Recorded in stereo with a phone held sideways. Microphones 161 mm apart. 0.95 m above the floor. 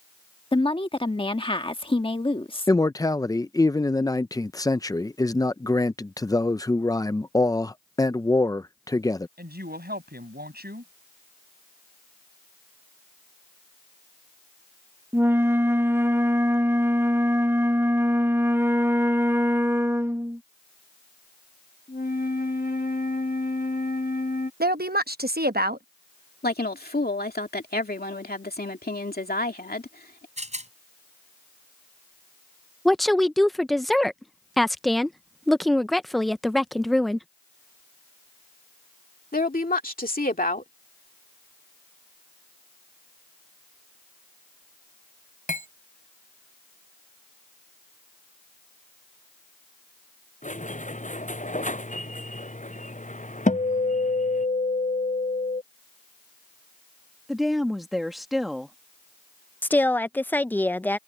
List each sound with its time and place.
0.5 s a woman speaking: 35° left (ahead or behind)
2.7 s a man speaking: 20° left (ahead or behind)
9.4 s a woman speaking: 80° right
15.1 s a flute: 15° right (ahead or behind)
21.9 s a flute: 65° left (ahead or behind)
24.6 s a woman speaking: 75° right (ahead or behind)
26.4 s a woman speaking: 75° left (ahead or behind)
30.4 s a rattle: 45° right (ahead or behind)
32.9 s a woman speaking: centre (ahead or behind)
39.3 s a woman speaking: 65° left (ahead or behind)
45.5 s cutlery clinking: 55° left (ahead or behind)
50.4 s a squeak: 50° left (ahead or behind)
53.5 s a guitar: 55° left (ahead or behind)
57.3 s a woman speaking: centre (ahead or behind)
59.6 s a woman speaking: 10° left (ahead or behind)